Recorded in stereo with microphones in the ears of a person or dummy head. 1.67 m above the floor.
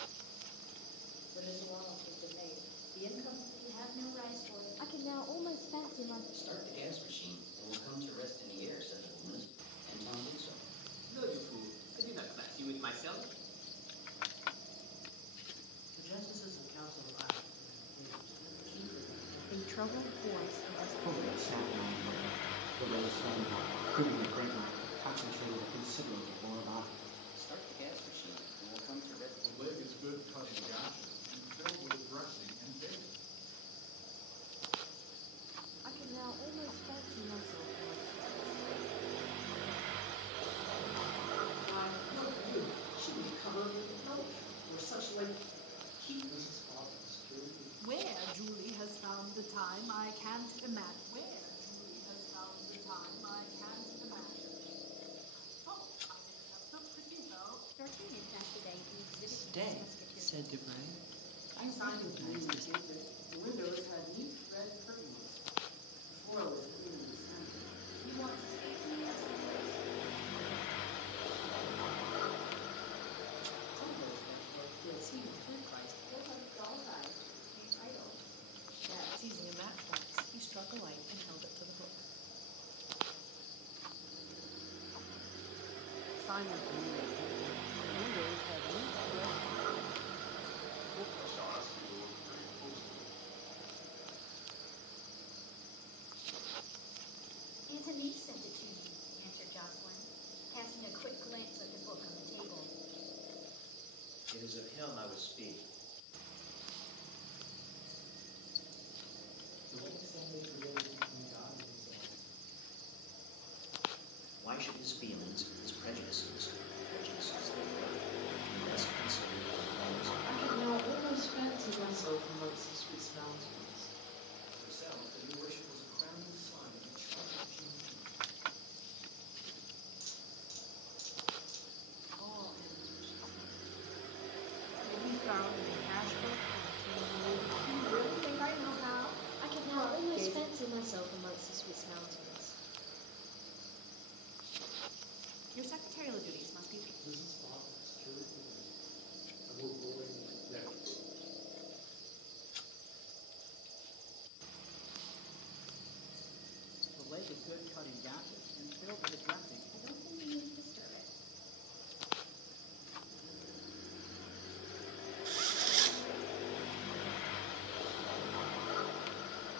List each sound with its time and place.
1.3 s a woman speaking: 50° left (ahead or behind), 3 m
3.5 s a woman speaking: 5° right (ahead or behind), 4.5 m
4.8 s a woman speaking: 35° left (ahead or behind), 0.5 m
6.3 s a man speaking: 30° left (ahead or behind), 5.5 m
11.1 s a man speaking: 70° right (ahead or behind), 1.9 m
16.0 s a man speaking: 80° left, 2.5 m
19.5 s a woman speaking: 60° left (ahead or behind), 0.9 m
21.1 s a man speaking: 35° right (ahead or behind), 1.8 m
27.4 s a man speaking: 15° left (ahead or behind), 2 m
29.4 s a man speaking: 25° right (ahead or behind), 4.5 m
35.8 s a woman speaking: 20° right (ahead or behind), 0.6 m
41.6 s a woman speaking: 45° left (ahead or behind), 4.5 m
46.3 s a man speaking: 20° right (ahead or behind), 4.5 m
47.8 s a woman speaking: 50° right (ahead or behind), 0.8 m
51.0 s a woman speaking: 70° right (ahead or behind), 2.0 m
57.8 s a woman speaking: 55° left (ahead or behind), 1.0 m
59.3 s a woman speaking: 70° right (ahead or behind), 1.3 m
61.7 s a man speaking: 85° left, 3 m
67.9 s a woman speaking: 50° left (ahead or behind), 2.5 m
73.8 s a man speaking: 85° left, 1.8 m
76.0 s a woman speaking: 10° left (ahead or behind), 4 m
79.2 s a woman speaking: 35° right (ahead or behind), 1.1 m
86.1 s a man speaking: 10° right (ahead or behind), 0.5 m
91.2 s a man speaking: 15° right (ahead or behind), 6 m
97.7 s a woman speaking: 20° left (ahead or behind), 1.2 m
104.3 s a man speaking: 10° right (ahead or behind), 6 m
109.7 s a man speaking: 20° right (ahead or behind), 4 m
114.4 s a man speaking: 55° left (ahead or behind), 2.5 m
120.3 s a woman speaking: centre (ahead or behind), 4.5 m
124.5 s a man speaking: 20° right (ahead or behind), 5.5 m
130.0 s dripping: 20° right (ahead or behind), 5.5 m
132.2 s a woman speaking: 65° right (ahead or behind), 1.9 m
134.9 s a man speaking: 60° right (ahead or behind), 1.3 m
137.7 s a woman speaking: 20° right (ahead or behind), 1.8 m
139.4 s a woman speaking: 25° right (ahead or behind), 1.3 m
145.6 s a woman speaking: 50° right (ahead or behind), 1.3 m
147.0 s a man speaking: 15° right (ahead or behind), 5.5 m
150.9 s a cowbell: 20° left (ahead or behind), 1.7 m
157.0 s a man speaking: 25° left (ahead or behind), 0.7 m
159.7 s a woman speaking: 25° left (ahead or behind), 2.5 m
165.2 s a zipper: 45° right (ahead or behind), 0.6 m